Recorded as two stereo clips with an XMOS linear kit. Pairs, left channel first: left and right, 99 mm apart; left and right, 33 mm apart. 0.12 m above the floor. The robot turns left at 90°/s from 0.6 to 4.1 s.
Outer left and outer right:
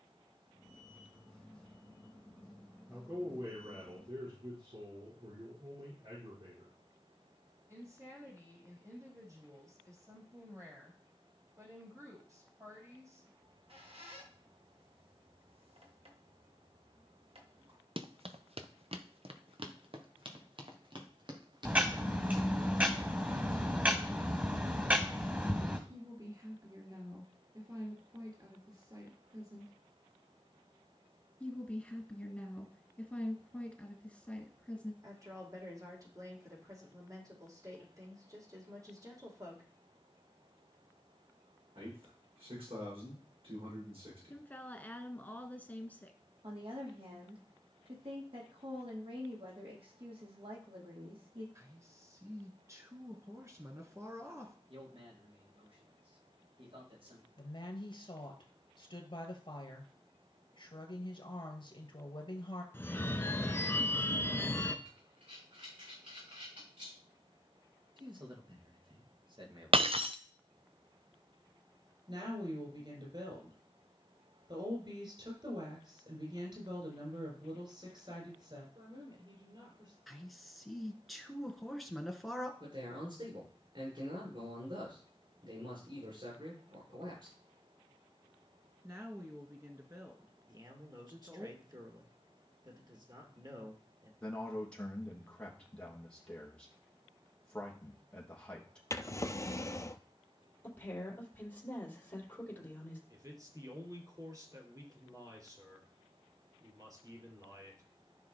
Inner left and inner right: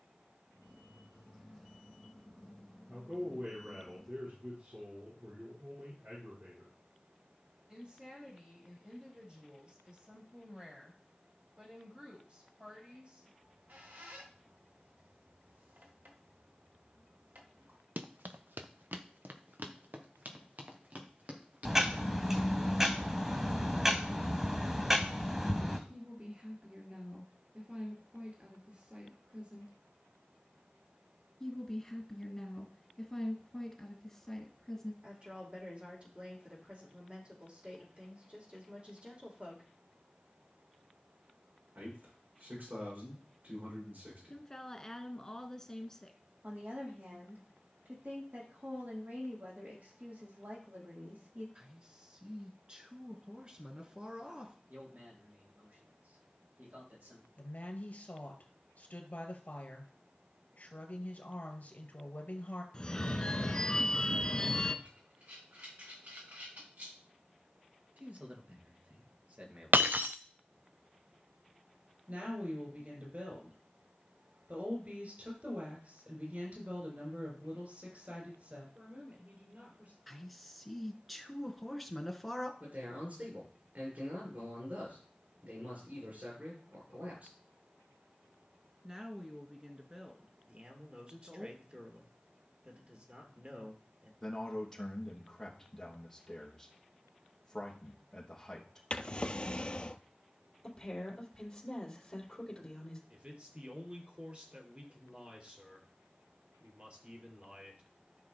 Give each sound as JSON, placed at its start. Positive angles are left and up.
{"t": 2.9, "sound": "a man speaking", "azimuth_deg": 5, "distance_m": 5.0}
{"t": 7.7, "sound": "a woman speaking", "side_deg": -30, "distance_m": 4.5}
{"t": 13.4, "sound": "a squeak", "side_deg": -80, "distance_m": 3.0}
{"t": 18.0, "sound": "running footsteps", "side_deg": -65, "distance_m": 1.0}
{"t": 21.6, "sound": "ticking", "side_deg": -15, "distance_m": 1.3}
{"t": 25.9, "sound": "a woman speaking", "side_deg": -40, "distance_m": 2.5}
{"t": 31.4, "sound": "a woman speaking", "side_deg": 10, "distance_m": 1.8}
{"t": 35.0, "sound": "a woman speaking", "side_deg": -35, "distance_m": 4.5}
{"t": 41.8, "sound": "a man speaking", "side_deg": -80, "distance_m": 6.5}
{"t": 44.3, "sound": "a woman speaking", "side_deg": 15, "distance_m": 1.1}
{"t": 46.4, "sound": "a woman speaking", "side_deg": -75, "distance_m": 4.5}
{"t": 51.5, "sound": "a man speaking", "side_deg": -30, "distance_m": 1.3}
{"t": 54.7, "sound": "a man speaking", "side_deg": -75, "distance_m": 4.0}
{"t": 57.4, "sound": "a woman speaking", "side_deg": 55, "distance_m": 2.0}
{"t": 62.7, "sound": "a phone ringing", "side_deg": 25, "distance_m": 0.8}
{"t": 64.8, "sound": "breathing", "side_deg": -80, "distance_m": 6.0}
{"t": 68.0, "sound": "a man speaking", "side_deg": -55, "distance_m": 2.0}
{"t": 69.7, "sound": "breaking glass", "side_deg": -70, "distance_m": 0.9}
{"t": 72.1, "sound": "a woman speaking", "side_deg": -50, "distance_m": 5.5}
{"t": 78.8, "sound": "a woman speaking", "side_deg": -55, "distance_m": 6.5}
{"t": 80.1, "sound": "a man speaking", "side_deg": 0, "distance_m": 1.4}
{"t": 82.6, "sound": "a man speaking", "side_deg": -60, "distance_m": 7.5}
{"t": 88.8, "sound": "a woman speaking", "side_deg": -30, "distance_m": 1.2}
{"t": 90.5, "sound": "a man speaking", "side_deg": -45, "distance_m": 2.5}
{"t": 94.2, "sound": "a man speaking", "side_deg": 10, "distance_m": 3.5}
{"t": 98.9, "sound": "a drawer", "side_deg": 30, "distance_m": 0.6}
{"t": 100.6, "sound": "a woman speaking", "side_deg": 15, "distance_m": 4.0}
{"t": 103.1, "sound": "a man speaking", "side_deg": -40, "distance_m": 3.0}